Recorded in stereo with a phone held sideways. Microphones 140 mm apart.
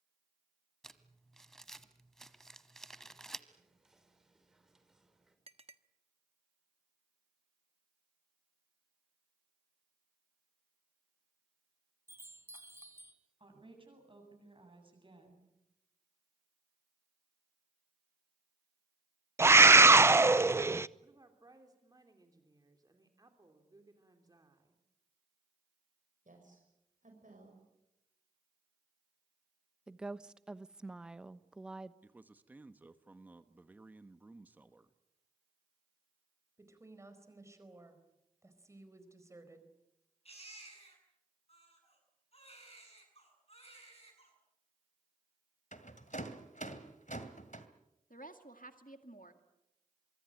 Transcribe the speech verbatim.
Aunt Rachel opened her eyes again. One of our brightest mining engineers and the apple of Guggenheim's eye. Yes, Adele. The ghost of a smile glided. It was a stanza from the Bavarian broom seller. Between us and the shore, the sea was deserted. The rest will have to be at the morgue.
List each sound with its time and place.
0.8 s crumpling: 5° left (ahead or behind), 1.2 m
3.5 s whispering: 5° right (ahead or behind), 5 m
5.5 s a clink: 45° right (ahead or behind), 1.0 m
12.1 s a chime: 15° right (ahead or behind), 3 m
13.4 s a woman speaking: 40° right (ahead or behind), 8 m
19.4 s a scream: 20° right (ahead or behind), 0.6 m
21.0 s a woman speaking: 30° right (ahead or behind), 3.5 m
26.2 s a woman speaking: 65° right (ahead or behind), 6 m
29.9 s a woman speaking: 5° right (ahead or behind), 1.1 m
32.0 s a man speaking: 10° right (ahead or behind), 1.1 m
36.6 s a woman speaking: 20° right (ahead or behind), 4.5 m
40.2 s a baby crying: 45° left (ahead or behind), 8 m
45.7 s a rattle: 65° left (ahead or behind), 2 m
48.1 s a woman speaking: 75° left (ahead or behind), 2.0 m